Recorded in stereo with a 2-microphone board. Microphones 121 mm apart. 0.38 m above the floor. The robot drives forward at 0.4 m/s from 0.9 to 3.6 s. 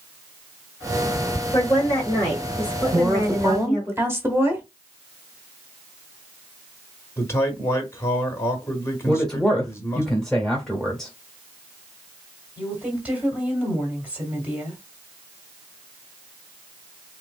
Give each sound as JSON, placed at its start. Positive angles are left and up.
{"t": 1.5, "sound": "a woman speaking", "side_deg": 25, "distance_m": 1.3}
{"t": 2.9, "sound": "a woman speaking", "side_deg": -20, "distance_m": 0.9}
{"t": 7.2, "sound": "a man speaking", "side_deg": 25, "distance_m": 1.2}
{"t": 9.1, "sound": "a man speaking", "side_deg": 5, "distance_m": 1.4}
{"t": 12.6, "sound": "a woman speaking", "side_deg": -10, "distance_m": 2.0}